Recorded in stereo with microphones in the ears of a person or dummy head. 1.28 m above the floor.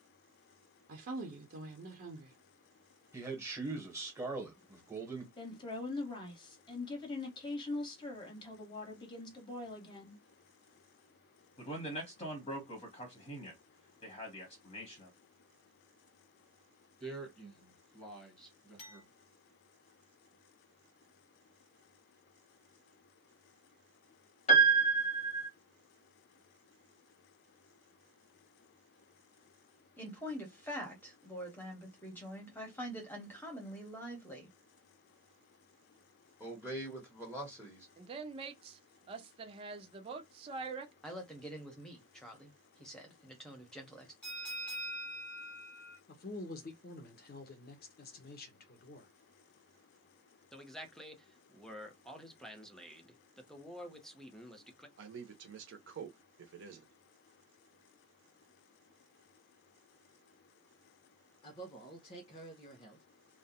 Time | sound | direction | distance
0.9 | a woman speaking | 50° right (ahead or behind) | 0.9 m
3.1 | a man speaking | 10° right (ahead or behind) | 0.9 m
5.4 | a woman speaking | 30° left (ahead or behind) | 1.3 m
11.6 | a man speaking | 30° left (ahead or behind) | 0.8 m
17.0 | a man speaking | 5° left (ahead or behind) | 1.5 m
18.8 | a clink | 35° left (ahead or behind) | 1.3 m
24.5 | a piano | 35° left (ahead or behind) | 1.3 m
30.0 | a woman speaking | 10° left (ahead or behind) | 0.8 m
36.4 | a man speaking | 5° left (ahead or behind) | 1.2 m
38.0 | a woman speaking | 35° right (ahead or behind) | 0.7 m
41.0 | a woman speaking | 5° left (ahead or behind) | 0.8 m
44.2 | a bell | 10° left (ahead or behind) | 0.8 m
46.1 | a man speaking | 45° left (ahead or behind) | 0.7 m
50.5 | a man speaking | 5° left (ahead or behind) | 0.6 m
55.0 | a man speaking | 55° right (ahead or behind) | 0.7 m
61.4 | a man speaking | 30° left (ahead or behind) | 0.6 m